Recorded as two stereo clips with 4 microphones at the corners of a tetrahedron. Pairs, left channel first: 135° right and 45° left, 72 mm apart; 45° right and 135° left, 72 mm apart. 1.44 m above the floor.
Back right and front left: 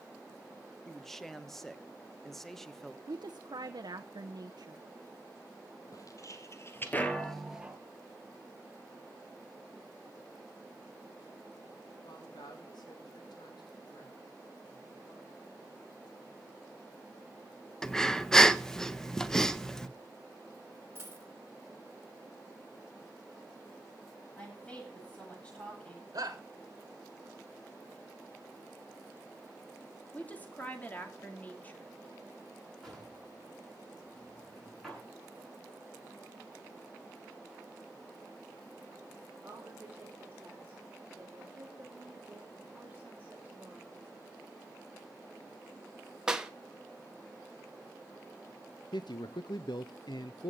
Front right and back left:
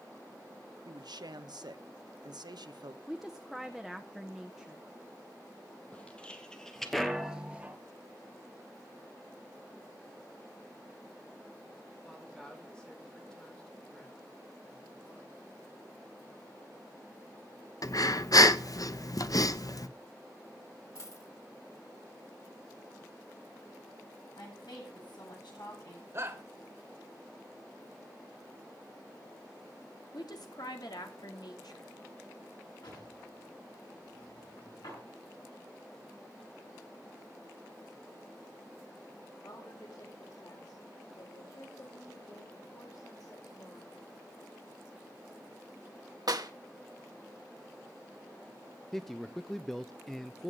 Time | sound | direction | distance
0.8 | a man speaking | 140° left | 1.0 m
3.1 | a woman speaking | 45° left | 0.8 m
5.9 | footsteps | 115° right | 2.5 m
12.0 | a woman speaking | 125° right | 4.5 m
17.8 | breathing | 50° right | 0.7 m
20.9 | a dropped coin | 5° right | 2.5 m
24.4 | a woman speaking | 60° right | 9 m
26.1 | a shout | 80° left | 1.5 m
30.1 | a woman speaking | 65° right | 2.5 m
32.8 | a drawer | 50° right | 8.5 m
39.4 | a woman speaking | 20° right | 4 m
46.3 | a clap | 125° left | 1.1 m
48.9 | a man speaking | 135° right | 0.6 m